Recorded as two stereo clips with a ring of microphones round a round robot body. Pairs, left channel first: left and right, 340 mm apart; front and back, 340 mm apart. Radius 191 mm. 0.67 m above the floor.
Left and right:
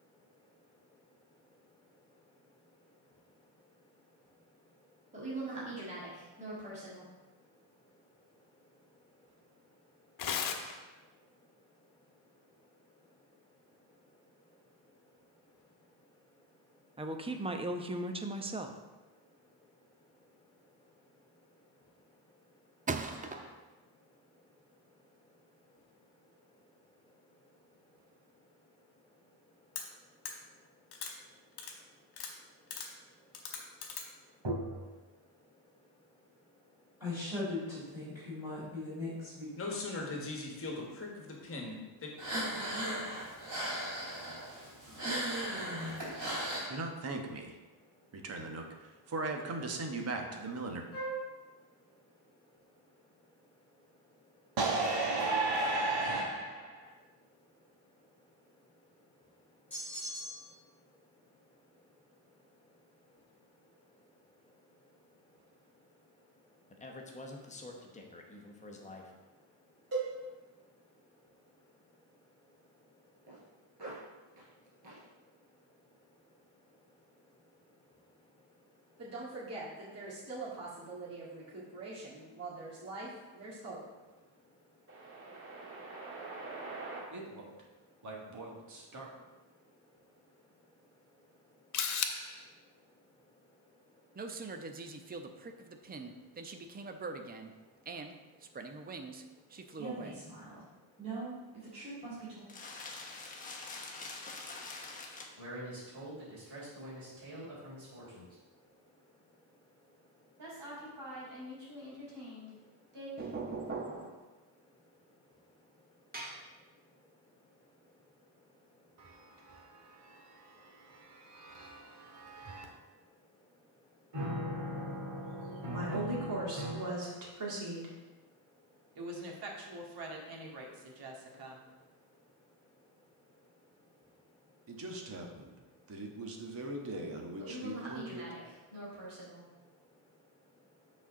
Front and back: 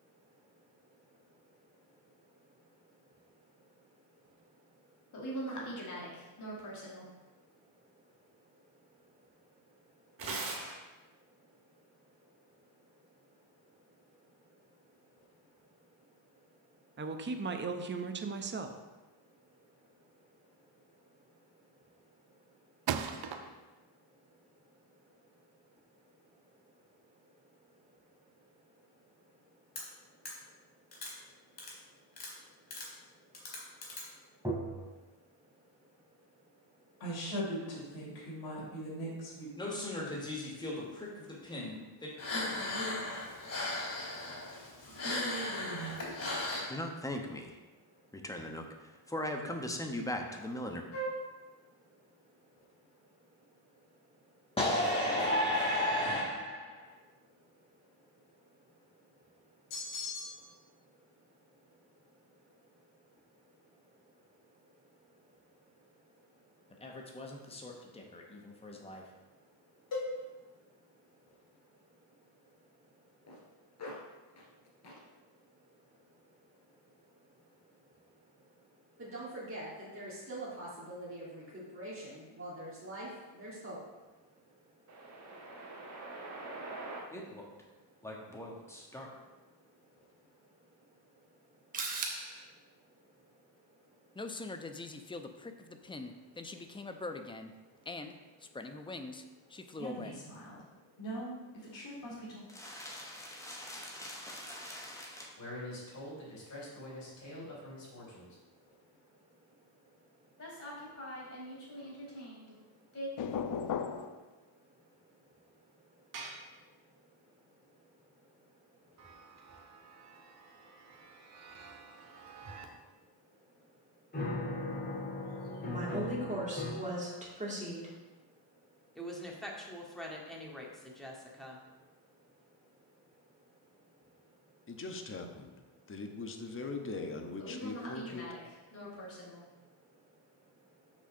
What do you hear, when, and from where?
5.1 s a woman speaking: 20° right, 1.7 m
10.2 s tearing paper: 125° left, 0.8 m
17.0 s a woman speaking: 155° right, 0.7 m
22.9 s a thud: 160° right, 0.6 m
29.8 s cutlery clinking: 65° left, 1.3 m
34.5 s tapping: 100° right, 1.9 m
37.0 s a woman speaking: 10° right, 3 m
39.6 s a man speaking: 70° left, 1.4 m
42.2 s breathing: 45° right, 4 m
46.7 s a man speaking: 75° right, 0.9 m
50.9 s a flute: 15° left, 2.5 m
54.6 s a shout: 75° right, 1.3 m
59.7 s a bell: 5° left, 3 m
66.7 s a man speaking: 50° left, 0.9 m
69.9 s a cowbell: 30° right, 3 m
73.3 s a zipper: 40° right, 2 m
79.0 s a woman speaking: 130° right, 2.0 m
84.9 s a whoosh: 140° right, 1.9 m
87.1 s a man speaking: 80° right, 1.6 m
91.7 s a camera shutter: 115° left, 0.9 m
94.2 s a man speaking: 60° right, 0.5 m
99.8 s a woman speaking: 15° right, 2 m
102.5 s crumpling: 70° left, 1.0 m
105.4 s a man speaking: 35° right, 4 m
110.4 s a woman speaking: 50° right, 4 m
113.2 s knocking: 30° right, 0.6 m
116.1 s dishes clattering: 155° right, 1.4 m
119.0 s a chime: 135° right, 1.0 m
124.1 s a piano: 65° right, 1.8 m
125.7 s a woman speaking: 110° right, 2.5 m
128.9 s a woman speaking: 90° right, 1.6 m
134.7 s a man speaking: 45° right, 0.9 m
137.4 s a woman speaking: 50° right, 3 m